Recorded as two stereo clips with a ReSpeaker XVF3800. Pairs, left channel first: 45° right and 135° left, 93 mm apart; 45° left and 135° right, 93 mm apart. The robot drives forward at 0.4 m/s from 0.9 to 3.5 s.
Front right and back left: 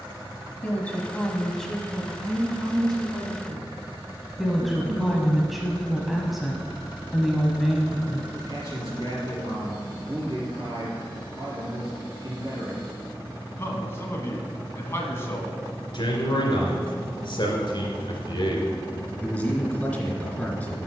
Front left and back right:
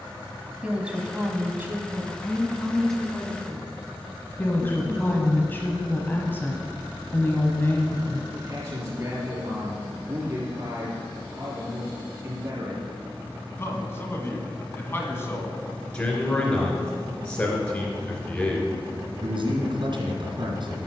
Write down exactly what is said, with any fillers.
He looks retired and mature with a uncommonly simple accent. He looks retired and mature with an accent. And the old man who Actually, it's rather um, wounded pride, quite almost inveterate. Come, some of you, and hide yourself. January ninth, seventeen fifty-eight. He was even clutching at the harness of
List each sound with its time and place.
0.6 s a woman speaking: 80° right, 1.1 m; by 2.1 s 140° right, 1.2 m
2.2 s a woman speaking: 125° left, 1.8 m; by 5.4 s 140° left, 2 m
4.4 s a woman speaking: 50° left, 1.0 m
8.3 s a man speaking: 165° left, 4 m
13.6 s a man speaking: straight ahead, 1.8 m
15.9 s a man speaking: 15° right, 2 m
19.2 s a man speaking: 120° right, 2.5 m